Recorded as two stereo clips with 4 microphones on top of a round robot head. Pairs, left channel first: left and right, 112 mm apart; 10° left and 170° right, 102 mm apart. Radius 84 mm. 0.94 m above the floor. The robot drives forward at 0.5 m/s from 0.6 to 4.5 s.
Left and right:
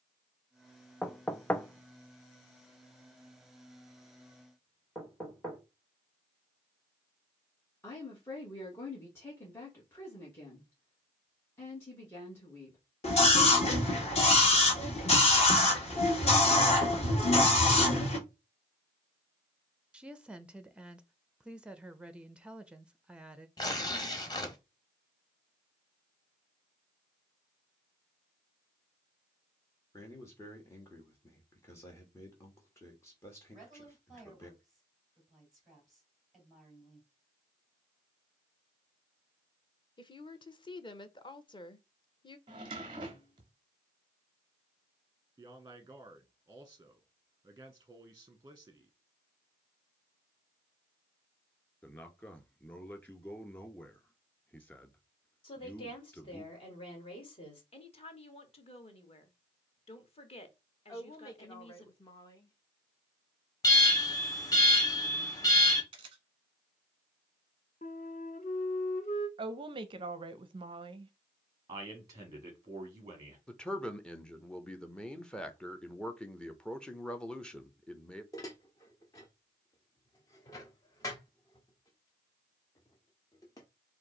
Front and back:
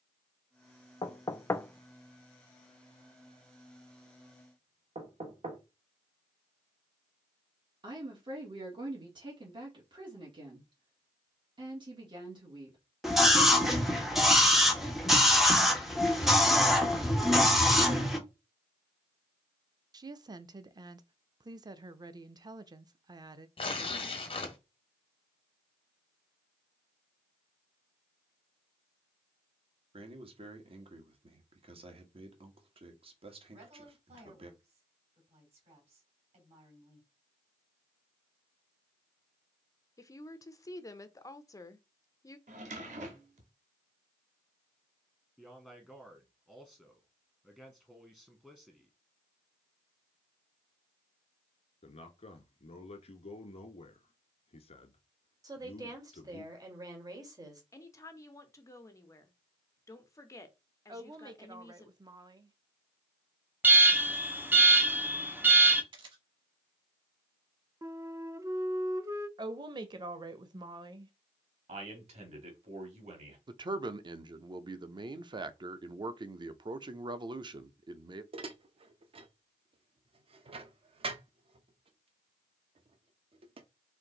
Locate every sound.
1.0 s knocking: 15° left, 0.6 m; by 5.6 s 175° left, 1.4 m
7.8 s a woman speaking: 160° left, 1.7 m
13.0 s a scream: 100° left, 1.9 m
19.9 s a woman speaking: 165° right, 0.5 m
23.6 s tearing paper: 40° left, 1.4 m
29.9 s a man speaking: 160° left, 1.2 m
33.5 s a woman speaking: straight behind, 3 m
40.0 s a woman speaking: 60° left, 0.8 m
42.5 s a drawer: 150° right, 0.8 m
45.4 s a man speaking: 95° right, 0.9 m
51.8 s a man speaking: 15° left, 1.2 m
55.4 s a woman speaking: 135° left, 1.8 m
57.7 s a woman speaking: 65° left, 1.3 m
60.9 s a woman speaking: 145° left, 1.0 m
63.6 s an alarm: 125° left, 1.1 m
65.9 s a camera shutter: 135° right, 1.0 m
67.8 s a flute: 135° left, 0.5 m
69.4 s a woman speaking: 130° right, 0.5 m
71.7 s a man speaking: 155° right, 1.8 m
73.5 s a man speaking: 170° left, 0.6 m
78.3 s dishes clattering: 155° left, 0.6 m